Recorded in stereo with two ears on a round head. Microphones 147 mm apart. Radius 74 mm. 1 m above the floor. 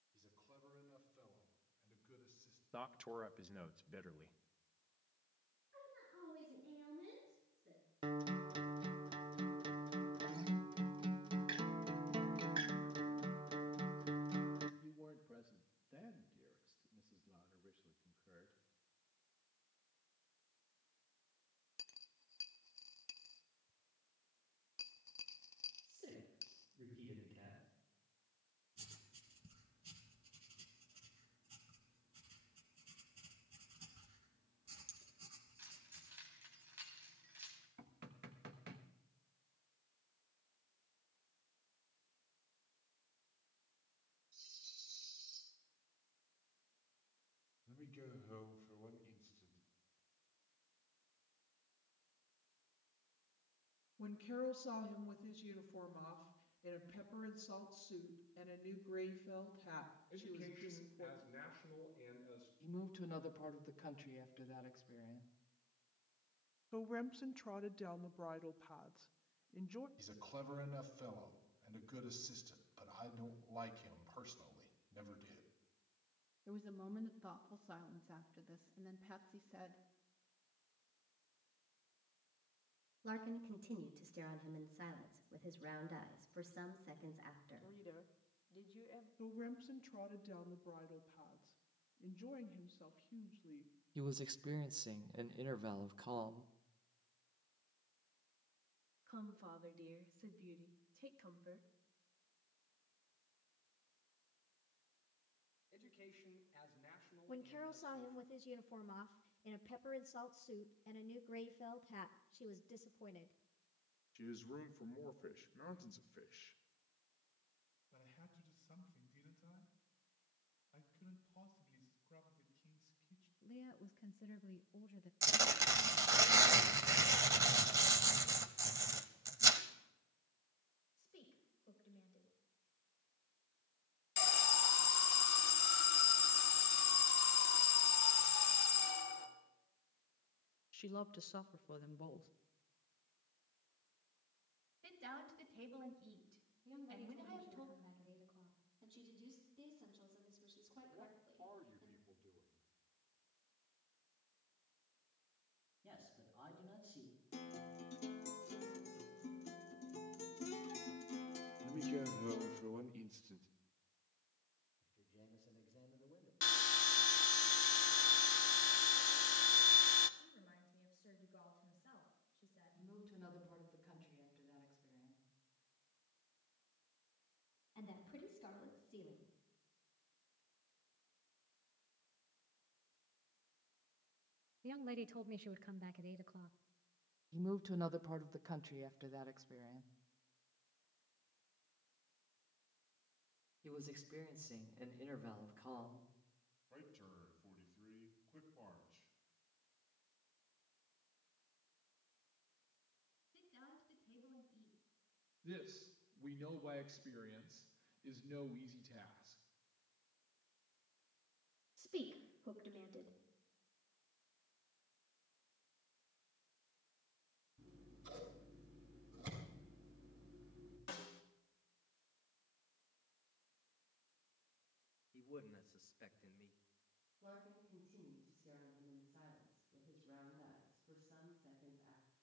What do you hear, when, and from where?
0.1 s a man speaking: 30° right (ahead or behind), 3 m; by 2.6 s 15° left (ahead or behind), 5 m
2.7 s a man speaking: 5° right (ahead or behind), 0.7 m
5.7 s a woman speaking: 65° right (ahead or behind), 9.5 m
8.0 s a guitar: 30° right (ahead or behind), 0.6 m
14.8 s a man speaking: 10° right (ahead or behind), 1.3 m
21.8 s a dropped coin: 15° left (ahead or behind), 0.6 m
25.9 s a man speaking: 60° right (ahead or behind), 7 m
28.8 s writing: 35° right (ahead or behind), 2.5 m
35.6 s keys jangling: 15° right (ahead or behind), 4 m
37.8 s knocking: 70° right (ahead or behind), 1.2 m
44.3 s a rattle: 80° right, 4 m
47.7 s a man speaking: 15° left (ahead or behind), 3.5 m
54.0 s a woman speaking: 80° left, 1.7 m
60.1 s a man speaking: 50° left (ahead or behind), 4 m
62.6 s a woman speaking: 50° left (ahead or behind), 1.8 m
66.7 s a woman speaking: 5° left (ahead or behind), 0.8 m
70.0 s a man speaking: 30° right (ahead or behind), 3 m
76.5 s a woman speaking: 10° right (ahead or behind), 1.1 m
83.0 s a woman speaking: 60° right (ahead or behind), 1.6 m
87.6 s a woman speaking: 30° left (ahead or behind), 1.5 m
89.2 s a woman speaking: 45° left (ahead or behind), 1.7 m
94.0 s a man speaking: 30° right (ahead or behind), 0.6 m
99.1 s a woman speaking: 60° right (ahead or behind), 1.7 m
105.7 s a man speaking: 45° left (ahead or behind), 4 m
107.3 s a woman speaking: 40° left (ahead or behind), 0.6 m
114.2 s a man speaking: 65° left (ahead or behind), 1.2 m
117.9 s a man speaking: 45° left (ahead or behind), 4.5 m
123.4 s a woman speaking: 50° left (ahead or behind), 0.6 m
125.2 s tearing paper: 20° right (ahead or behind), 0.9 m
131.0 s a woman speaking: 45° left (ahead or behind), 4.5 m
134.2 s an alarm: 60° left (ahead or behind), 3 m
140.7 s a woman speaking: 55° left (ahead or behind), 0.7 m
144.8 s a woman speaking: 75° right (ahead or behind), 5 m
146.7 s a woman speaking: 35° right (ahead or behind), 7 m
148.8 s a woman speaking: 30° right (ahead or behind), 8 m
150.9 s a man speaking: 40° right (ahead or behind), 2.5 m
155.8 s a man speaking: 10° right (ahead or behind), 8 m
157.3 s a guitar: 40° left (ahead or behind), 0.9 m
161.6 s a man speaking: 50° right (ahead or behind), 1.4 m
164.8 s a man speaking: 40° left (ahead or behind), 3 m
166.4 s a bell: 50° left (ahead or behind), 0.9 m
170.2 s a woman speaking: 60° left (ahead or behind), 4.5 m
172.8 s a woman speaking: 5° right (ahead or behind), 8 m
177.8 s a woman speaking: 30° left (ahead or behind), 8 m
184.6 s a woman speaking: 55° right (ahead or behind), 0.7 m
187.3 s a woman speaking: 20° right (ahead or behind), 0.6 m
193.6 s a man speaking: 10° right (ahead or behind), 1.9 m
196.7 s a man speaking: centre (ahead or behind), 5.5 m
203.3 s a woman speaking: 75° left (ahead or behind), 8 m
205.4 s a man speaking: 65° right (ahead or behind), 1.4 m
211.8 s a woman speaking: 45° right (ahead or behind), 2.0 m
217.6 s scissors: 85° right, 6.5 m
220.9 s a snare drum: 60° left (ahead or behind), 2 m
225.1 s a man speaking: 55° left (ahead or behind), 1.2 m
227.2 s a woman speaking: 45° right (ahead or behind), 8.5 m